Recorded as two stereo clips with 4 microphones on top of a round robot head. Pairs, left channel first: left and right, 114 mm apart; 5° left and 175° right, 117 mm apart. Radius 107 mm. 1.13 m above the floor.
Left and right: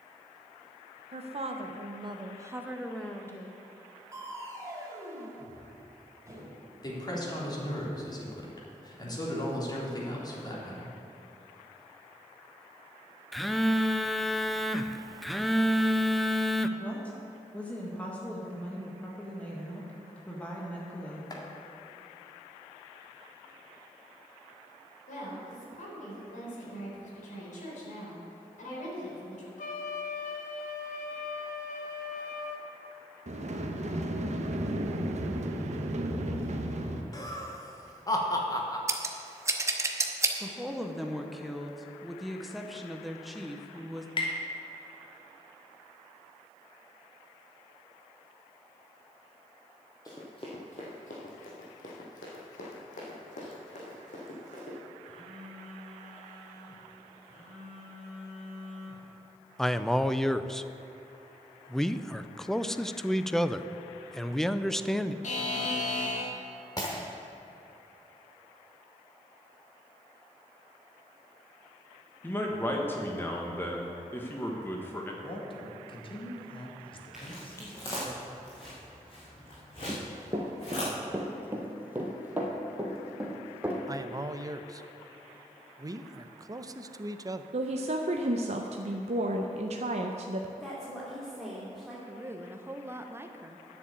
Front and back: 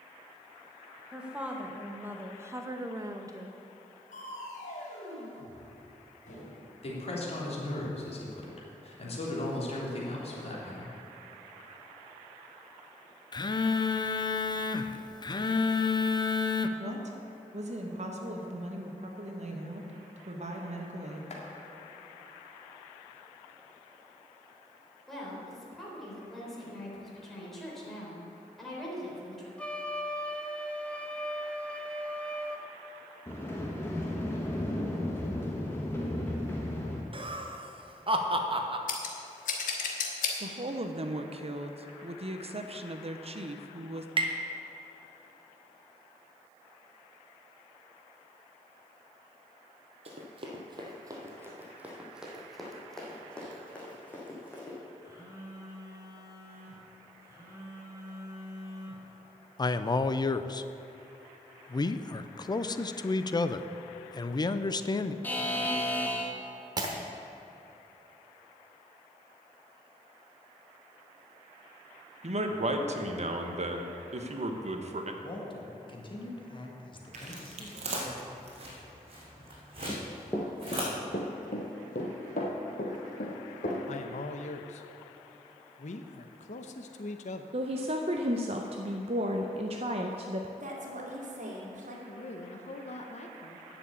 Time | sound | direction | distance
1.1 | a woman speaking | 95° right | 1.3 m
4.1 | crushing | 25° right | 3 m
6.8 | a woman speaking | 35° left | 3 m
13.3 | a phone buzzing | straight ahead | 0.7 m
16.8 | a woman speaking | 170° left | 1.7 m
21.3 | chopping | 35° left | 1.9 m
25.1 | a woman speaking | 90° left | 4 m
29.6 | a flute | 85° left | 1.0 m
33.3 | a sliding door | 70° right | 1.0 m
37.1 | laughter | 150° left | 1.4 m
38.9 | scissors | 25° right | 0.9 m
40.4 | a woman speaking | straight behind | 0.9 m
44.2 | tapping | 140° left | 1.4 m
50.0 | running footsteps | 160° left | 2 m
55.0 | a phone buzzing | 120° left | 3.5 m
59.6 | a man speaking | 5° left | 0.6 m
65.2 | a buzzer | 80° left | 1.7 m
66.8 | breaking glass | 150° left | 0.9 m
72.2 | a man speaking | 165° left | 1.2 m
75.2 | a man speaking | 50° left | 2 m
77.1 | footsteps | 175° right | 1.6 m
79.9 | running footsteps | 105° right | 1.1 m
83.9 | a man speaking | 30° right | 0.7 m
87.5 | a woman speaking | 130° right | 0.5 m
90.6 | a woman speaking | straight behind | 2.5 m
92.1 | a woman speaking | 20° right | 0.9 m